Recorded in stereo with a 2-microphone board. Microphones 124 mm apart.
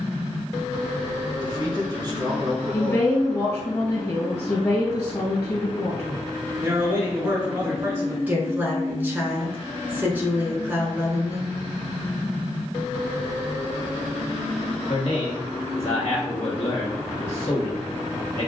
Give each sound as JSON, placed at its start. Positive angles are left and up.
{"t": 1.4, "sound": "a man speaking", "side_deg": -35, "distance_m": 1.4}
{"t": 2.7, "sound": "a woman speaking", "side_deg": 30, "distance_m": 1.6}
{"t": 6.6, "sound": "a man speaking", "side_deg": -20, "distance_m": 1.8}
{"t": 8.3, "sound": "a woman speaking", "side_deg": -15, "distance_m": 1.2}
{"t": 14.9, "sound": "a man speaking", "side_deg": 50, "distance_m": 1.7}